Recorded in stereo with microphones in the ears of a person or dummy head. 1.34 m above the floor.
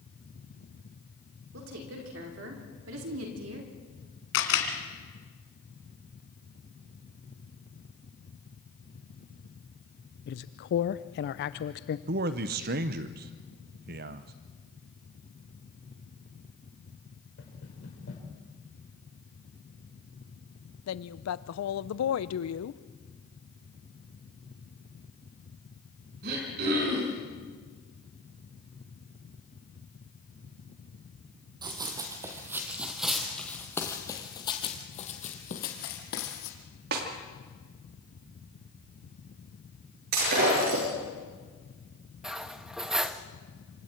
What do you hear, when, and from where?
1.5 s a woman speaking: 75° right (ahead or behind), 4.5 m; by 3.6 s 80° right, 3.5 m
4.3 s a camera shutter: 65° left (ahead or behind), 3 m
10.3 s a man speaking: 50° left (ahead or behind), 0.5 m
12.1 s a man speaking: 50° right (ahead or behind), 0.9 m
17.4 s knocking: 70° left (ahead or behind), 5.5 m
20.9 s a woman speaking: 75° left (ahead or behind), 0.7 m
26.2 s throat clearing: 65° right (ahead or behind), 5.5 m
31.6 s running footsteps: 30° right (ahead or behind), 2.5 m; by 36.6 s 55° left (ahead or behind), 3 m
36.9 s a snare drum: 60° right (ahead or behind), 2.5 m
40.1 s breaking glass: 60° right (ahead or behind), 8 m
42.2 s cutlery clinking: 10° right (ahead or behind), 0.9 m